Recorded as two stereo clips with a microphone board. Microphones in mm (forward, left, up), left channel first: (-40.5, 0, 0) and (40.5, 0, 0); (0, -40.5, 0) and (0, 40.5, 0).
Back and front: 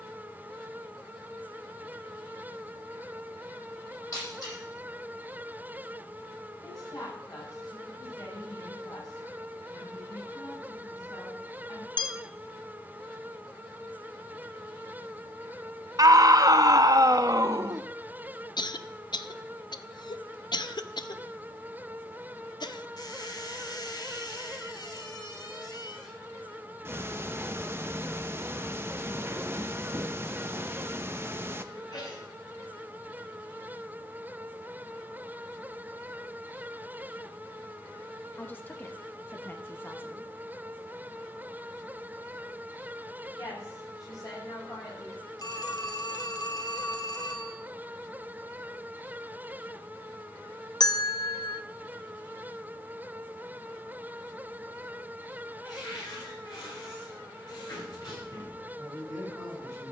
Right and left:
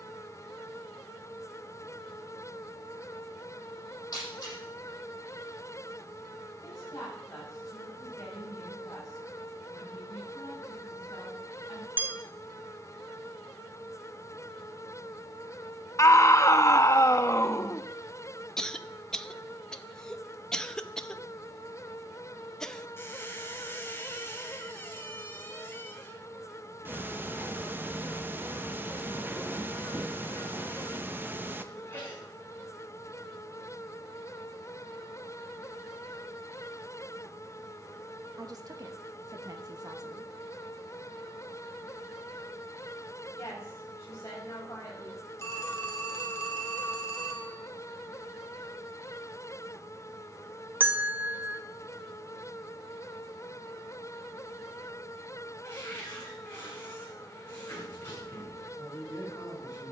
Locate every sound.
4.1 s breaking glass: 135° right, 8.5 m
6.6 s a woman speaking: 140° right, 6.5 m
12.0 s a bell: 155° left, 0.9 m
16.0 s a scream: 40° right, 0.9 m
18.6 s a cough: 170° right, 0.7 m
23.0 s a squeak: 150° right, 1.7 m
26.9 s ticking: 40° left, 0.7 m
31.7 s a sneeze: 150° right, 6.5 m
38.4 s a woman speaking: 120° left, 0.9 m
43.4 s a woman speaking: 145° right, 6 m
45.4 s a phone ringing: 145° right, 1.6 m
50.8 s a bell: 155° left, 0.8 m
55.6 s a cupboard door: 150° right, 8 m
58.8 s a man speaking: 130° right, 8.5 m